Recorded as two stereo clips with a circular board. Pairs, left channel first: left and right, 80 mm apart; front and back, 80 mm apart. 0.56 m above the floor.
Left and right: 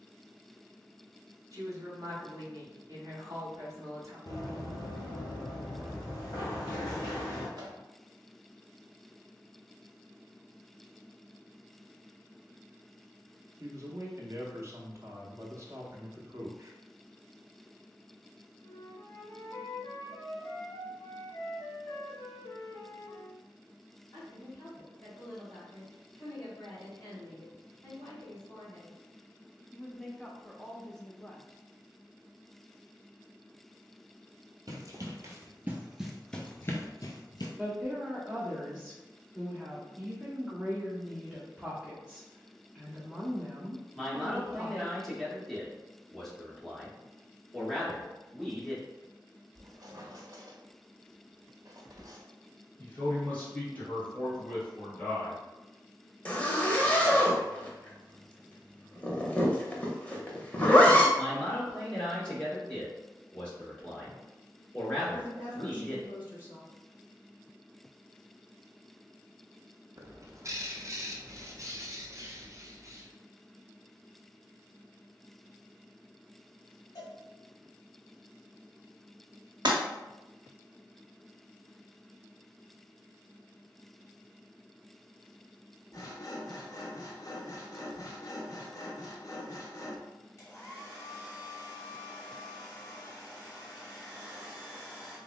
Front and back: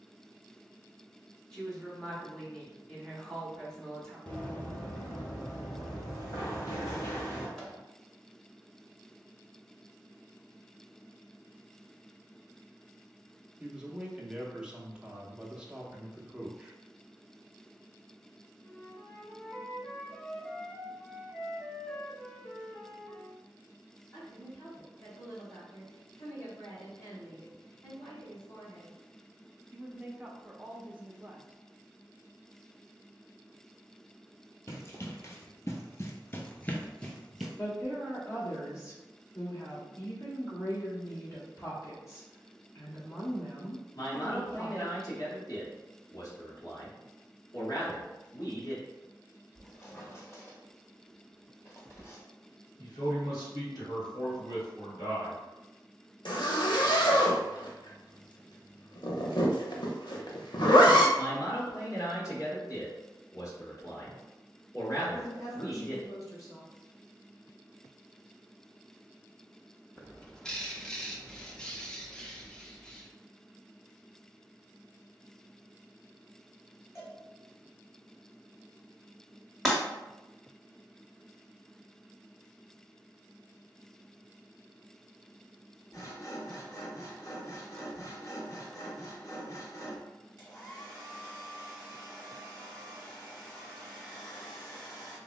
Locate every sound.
1.5 s a woman speaking: 80° right, 1.0 m
4.3 s running footsteps: 70° left, 0.8 m; by 7.5 s 40° left, 2.5 m
7.6 s a microwave: 85° right, 1.0 m
13.6 s a man speaking: 105° right, 0.7 m
18.6 s a flute: 70° left, 0.8 m
24.1 s a woman speaking: 50° left, 1.6 m
29.7 s a woman speaking: 165° left, 0.6 m
34.7 s running footsteps: 55° right, 1.1 m; by 37.5 s 85° left, 0.9 m
37.6 s a woman speaking: 5° left, 1.5 m
44.0 s a man speaking: straight ahead, 1.2 m
49.5 s a squeak: 55° right, 1.0 m
52.8 s a man speaking: 20° left, 2.0 m
56.2 s a zipper: 20° left, 0.7 m
61.2 s a man speaking: 20° left, 1.7 m
65.1 s a woman speaking: 35° left, 1.7 m
70.0 s a bird: 75° right, 0.5 m
77.0 s a cowbell: 55° left, 1.3 m
79.7 s breaking glass: 85° right, 0.9 m
85.9 s sawing: 45° left, 0.7 m
90.4 s a hair dryer: 40° left, 1.8 m